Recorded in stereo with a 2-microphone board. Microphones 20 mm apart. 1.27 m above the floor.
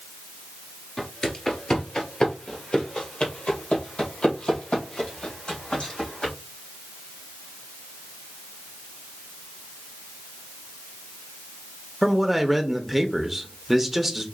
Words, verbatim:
From what I read in the papers, this just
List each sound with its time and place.
1.0 s footsteps: 25° left (ahead or behind), 1.3 m; by 6.3 s 50° left (ahead or behind), 4 m
12.0 s a man speaking: centre (ahead or behind), 0.7 m